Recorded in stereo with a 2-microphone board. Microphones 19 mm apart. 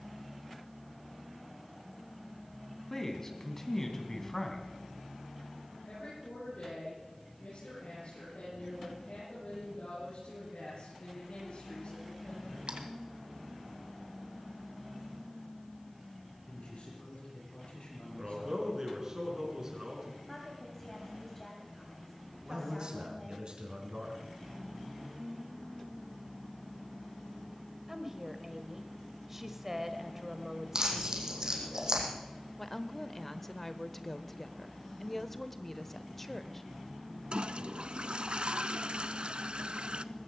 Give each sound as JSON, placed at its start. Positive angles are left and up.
{"t": 2.9, "sound": "a man speaking", "side_deg": 20, "distance_m": 2.5}
{"t": 5.8, "sound": "a woman speaking", "side_deg": 80, "distance_m": 9.5}
{"t": 12.7, "sound": "a splash", "side_deg": -55, "distance_m": 1.5}
{"t": 16.5, "sound": "a man speaking", "side_deg": 80, "distance_m": 5.0}
{"t": 18.2, "sound": "a man speaking", "side_deg": -30, "distance_m": 4.5}
{"t": 20.3, "sound": "a woman speaking", "side_deg": 10, "distance_m": 2.5}
{"t": 22.4, "sound": "a man speaking", "side_deg": -50, "distance_m": 4.0}
{"t": 27.9, "sound": "a woman speaking", "side_deg": -15, "distance_m": 1.6}
{"t": 30.8, "sound": "tearing paper", "side_deg": -35, "distance_m": 3.5}
{"t": 32.6, "sound": "a woman speaking", "side_deg": 15, "distance_m": 0.8}
{"t": 37.3, "sound": "a toilet flushing", "side_deg": -65, "distance_m": 0.5}